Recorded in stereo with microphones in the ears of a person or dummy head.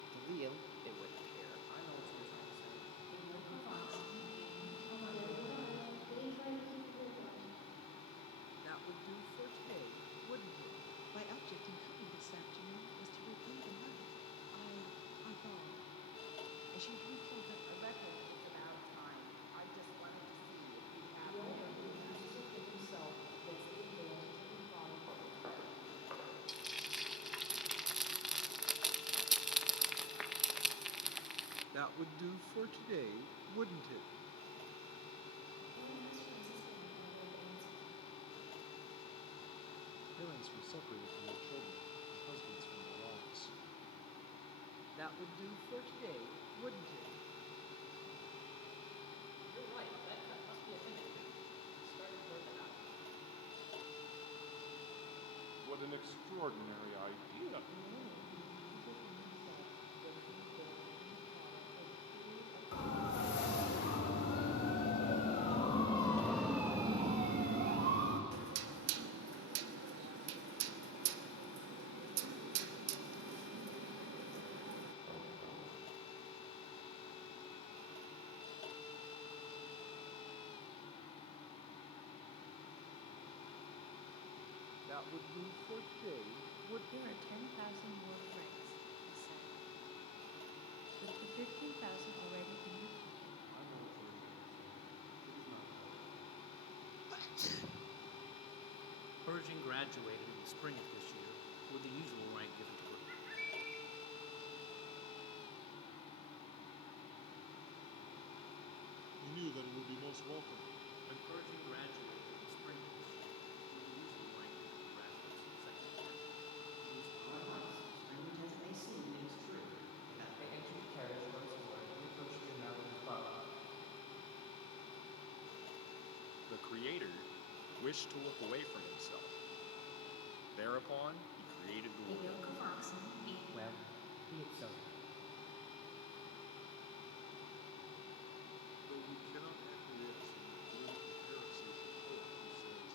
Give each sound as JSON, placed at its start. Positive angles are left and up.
{"t": 0.1, "sound": "a man speaking", "side_deg": -75, "distance_m": 0.8}
{"t": 1.7, "sound": "a man speaking", "side_deg": 60, "distance_m": 3.0}
{"t": 3.1, "sound": "a woman speaking", "side_deg": 30, "distance_m": 3.5}
{"t": 5.1, "sound": "a woman speaking", "side_deg": 55, "distance_m": 3.5}
{"t": 8.6, "sound": "a man speaking", "side_deg": 70, "distance_m": 0.9}
{"t": 11.1, "sound": "a woman speaking", "side_deg": 45, "distance_m": 1.1}
{"t": 17.7, "sound": "a woman speaking", "side_deg": -75, "distance_m": 1.6}
{"t": 21.2, "sound": "a woman speaking", "side_deg": 20, "distance_m": 5.5}
{"t": 25.1, "sound": "footsteps", "side_deg": -20, "distance_m": 7.0}
{"t": 26.5, "sound": "frying", "side_deg": 0, "distance_m": 0.6}
{"t": 31.7, "sound": "a man speaking", "side_deg": -70, "distance_m": 0.5}
{"t": 35.8, "sound": "a woman speaking", "side_deg": -85, "distance_m": 6.5}
{"t": 40.2, "sound": "a man speaking", "side_deg": 25, "distance_m": 1.1}
{"t": 45.0, "sound": "a man speaking", "side_deg": -5, "distance_m": 0.8}
{"t": 49.5, "sound": "a man speaking", "side_deg": 20, "distance_m": 5.0}
{"t": 55.6, "sound": "a man speaking", "side_deg": -35, "distance_m": 1.4}
{"t": 57.7, "sound": "a woman speaking", "side_deg": -45, "distance_m": 2.5}
{"t": 62.7, "sound": "a siren", "side_deg": 65, "distance_m": 4.5}
{"t": 68.3, "sound": "knocking", "side_deg": -65, "distance_m": 1.1}
{"t": 75.0, "sound": "knocking", "side_deg": -45, "distance_m": 5.0}
{"t": 84.9, "sound": "a man speaking", "side_deg": -25, "distance_m": 0.6}
{"t": 86.9, "sound": "a woman speaking", "side_deg": -50, "distance_m": 1.6}
{"t": 93.5, "sound": "a man speaking", "side_deg": -55, "distance_m": 2.5}
{"t": 97.1, "sound": "a sneeze", "side_deg": 20, "distance_m": 1.0}
{"t": 99.3, "sound": "a man speaking", "side_deg": 85, "distance_m": 1.0}
{"t": 103.1, "sound": "a bird", "side_deg": 0, "distance_m": 2.5}
{"t": 109.2, "sound": "a man speaking", "side_deg": -20, "distance_m": 0.7}
{"t": 111.3, "sound": "a man speaking", "side_deg": 70, "distance_m": 3.0}
{"t": 117.2, "sound": "a man speaking", "side_deg": -45, "distance_m": 4.0}
{"t": 120.4, "sound": "a man speaking", "side_deg": 20, "distance_m": 7.0}
{"t": 126.5, "sound": "a man speaking", "side_deg": 75, "distance_m": 0.6}
{"t": 132.1, "sound": "a woman speaking", "side_deg": 70, "distance_m": 4.0}
{"t": 133.5, "sound": "a man speaking", "side_deg": -10, "distance_m": 1.2}
{"t": 138.9, "sound": "a man speaking", "side_deg": 75, "distance_m": 1.2}